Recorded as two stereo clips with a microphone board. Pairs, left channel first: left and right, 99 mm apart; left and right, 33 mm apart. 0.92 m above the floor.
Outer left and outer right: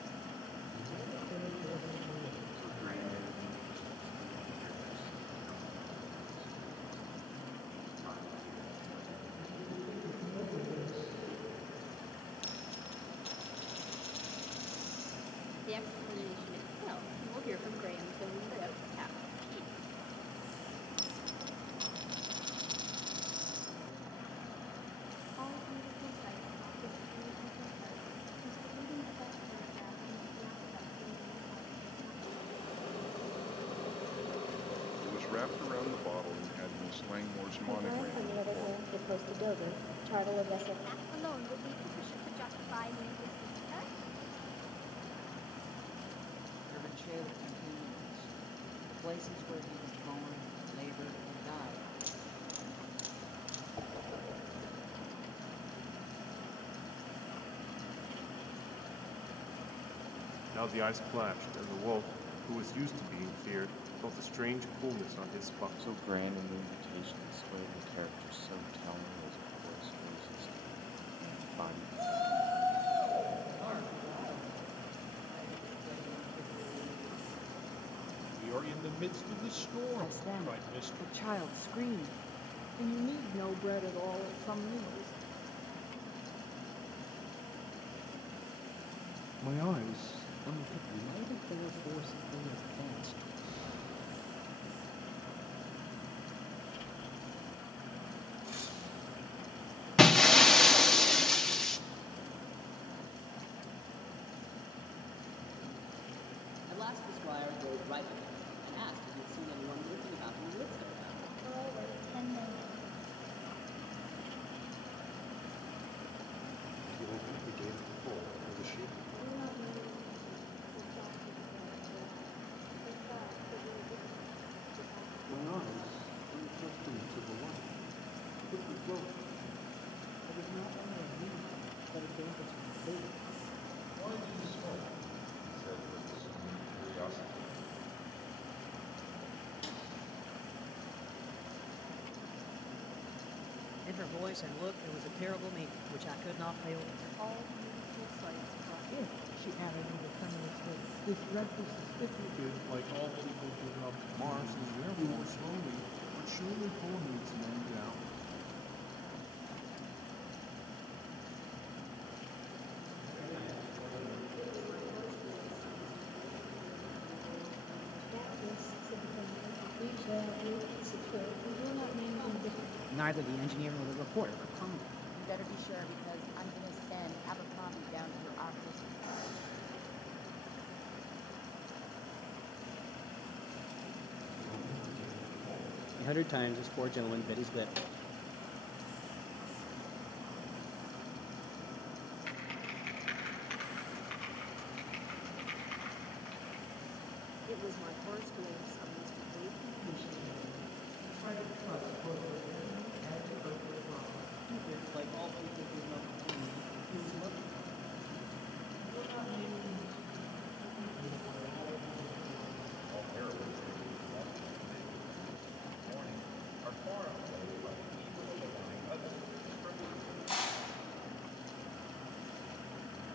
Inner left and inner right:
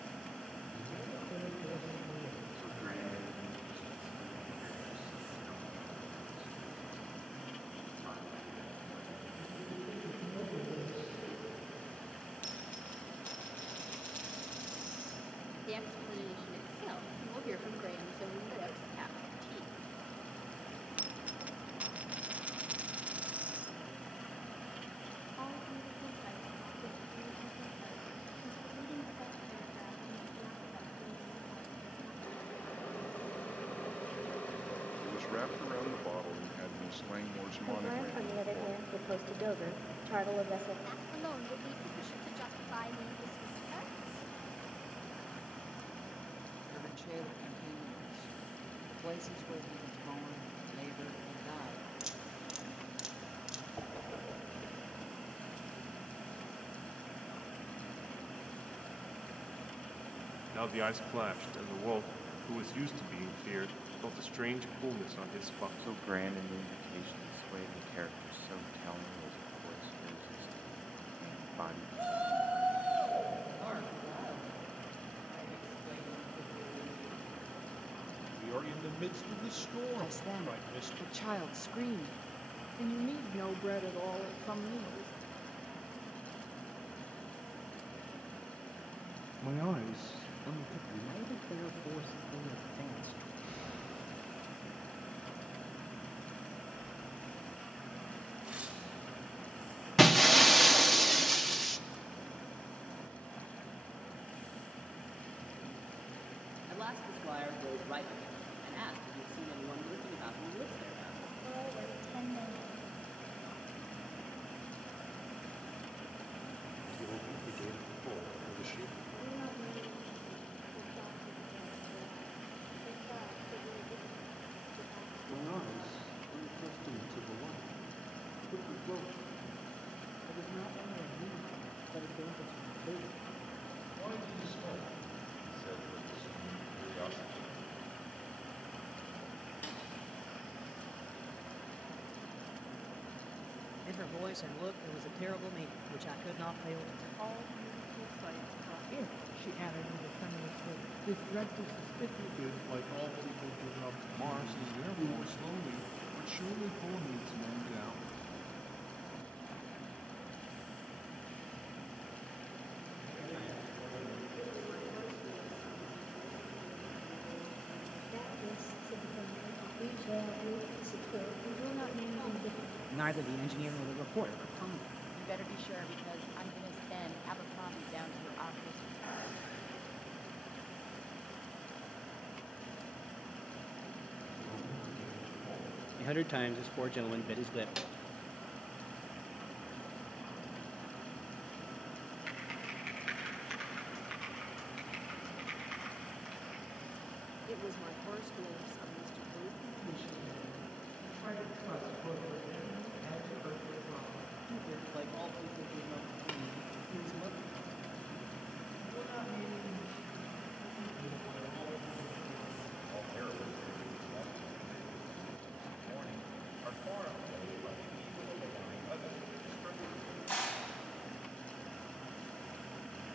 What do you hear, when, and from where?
0.7 s a man speaking: 25° left (ahead or behind), 3.5 m
2.5 s a man speaking: 15° right (ahead or behind), 8 m
9.4 s a woman speaking: 60° left (ahead or behind), 8.5 m
12.4 s a dropped coin: 80° left, 5 m
15.7 s a woman speaking: 10° right (ahead or behind), 1.6 m
21.0 s a dropped coin: 55° right (ahead or behind), 0.6 m
25.4 s a woman speaking: 35° left (ahead or behind), 1.4 m
32.2 s boiling: 70° left (ahead or behind), 2 m
35.0 s a man speaking: 5° left (ahead or behind), 0.8 m
37.7 s a woman speaking: 60° right (ahead or behind), 1.4 m
40.9 s a woman speaking: 15° left (ahead or behind), 0.6 m
46.7 s a woman speaking: 10° left (ahead or behind), 1.4 m
52.0 s dripping: 20° right (ahead or behind), 2 m
53.8 s a whoosh: 40° left (ahead or behind), 2.5 m
60.5 s a man speaking: 30° right (ahead or behind), 0.8 m
65.8 s a man speaking: 70° right (ahead or behind), 0.8 m
72.0 s a shout: 35° right (ahead or behind), 6.5 m
73.4 s a woman speaking: 25° right (ahead or behind), 5.5 m
78.3 s a man speaking: 5° right (ahead or behind), 1.4 m
80.0 s a woman speaking: 20° left (ahead or behind), 0.7 m
82.8 s a woman speaking: 45° left (ahead or behind), 0.8 m
89.4 s a man speaking: 5° left (ahead or behind), 0.6 m
90.9 s a man speaking: 60° left (ahead or behind), 1.3 m
93.4 s an explosion: 45° left (ahead or behind), 6.5 m
96.7 s keys jangling: centre (ahead or behind), 4 m
98.4 s tearing paper: 30° right (ahead or behind), 4.5 m
100.0 s breaking glass: 5° left (ahead or behind), 0.8 m
106.7 s a man speaking: 50° right (ahead or behind), 1.6 m
111.2 s a woman speaking: 15° right (ahead or behind), 4 m
116.9 s a man speaking: 30° left (ahead or behind), 2 m
119.1 s a woman speaking: 40° left (ahead or behind), 2.5 m
125.3 s a man speaking: 15° left (ahead or behind), 1.4 m
130.3 s a woman speaking: 70° left (ahead or behind), 1.5 m
133.9 s a man speaking: 45° left (ahead or behind), 5 m
139.6 s a snare drum: 75° left (ahead or behind), 4 m
143.8 s a man speaking: centre (ahead or behind), 0.5 m
147.2 s a woman speaking: 35° right (ahead or behind), 0.8 m
148.9 s a woman speaking: 45° left (ahead or behind), 0.9 m
152.2 s a man speaking: 15° left (ahead or behind), 2 m
154.1 s a man speaking: 30° right (ahead or behind), 1.2 m
158.0 s keys jangling: 70° left (ahead or behind), 9.5 m
163.0 s a man speaking: 30° right (ahead or behind), 7 m
164.4 s a woman speaking: 75° left (ahead or behind), 8.5 m
168.1 s a woman speaking: 75° left (ahead or behind), 4 m
171.5 s a woman speaking: 70° left (ahead or behind), 0.9 m
172.9 s a man speaking: 5° right (ahead or behind), 0.8 m
175.2 s a woman speaking: 35° left (ahead or behind), 0.6 m
179.0 s a gunshot: 60° left (ahead or behind), 2.5 m
184.2 s a man speaking: 80° left, 7 m
186.0 s a man speaking: 40° left (ahead or behind), 0.5 m
187.8 s a snare drum: 20° right (ahead or behind), 0.7 m
192.3 s typing on a keyboard: 10° left (ahead or behind), 8.5 m
197.5 s a woman speaking: 25° right (ahead or behind), 0.6 m
199.6 s a woman speaking: 25° left (ahead or behind), 8 m
204.5 s a man speaking: 10° right (ahead or behind), 2.5 m
206.3 s tapping: 65° left (ahead or behind), 3.5 m
208.8 s a woman speaking: 80° left, 5.5 m
210.8 s a man speaking: 40° left (ahead or behind), 6.5 m
212.9 s a man speaking: 20° right (ahead or behind), 5 m
219.8 s a crack: 65° left (ahead or behind), 4.5 m